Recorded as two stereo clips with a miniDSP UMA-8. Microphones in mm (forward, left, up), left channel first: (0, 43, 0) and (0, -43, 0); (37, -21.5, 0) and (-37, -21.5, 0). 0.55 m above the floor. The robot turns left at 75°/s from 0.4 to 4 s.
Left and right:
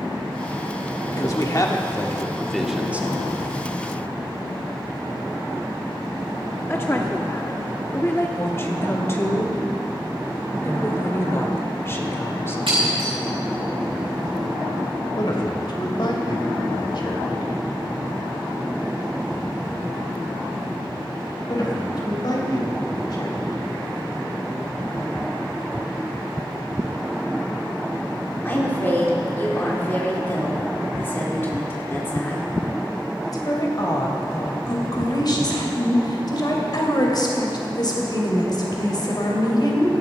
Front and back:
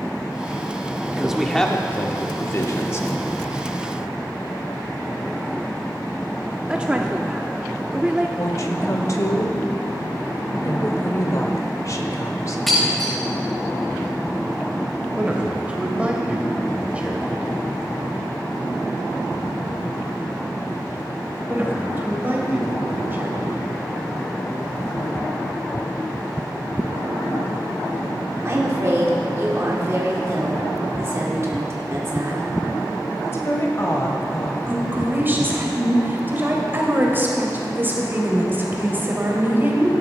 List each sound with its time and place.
1.1 s a man speaking: 110° left, 1.4 m; by 3.1 s 35° right, 1.4 m
6.7 s a woman speaking: 115° left, 0.7 m
8.4 s a woman speaking: 35° left, 1.8 m
12.7 s breaking glass: 85° right, 5.5 m
15.2 s a man speaking: 105° left, 2.5 m
21.5 s a man speaking: 120° left, 3 m
28.4 s a woman speaking: 145° left, 1.7 m
33.2 s a woman speaking: 50° left, 2.5 m
34.7 s a woman speaking: 120° left, 2.5 m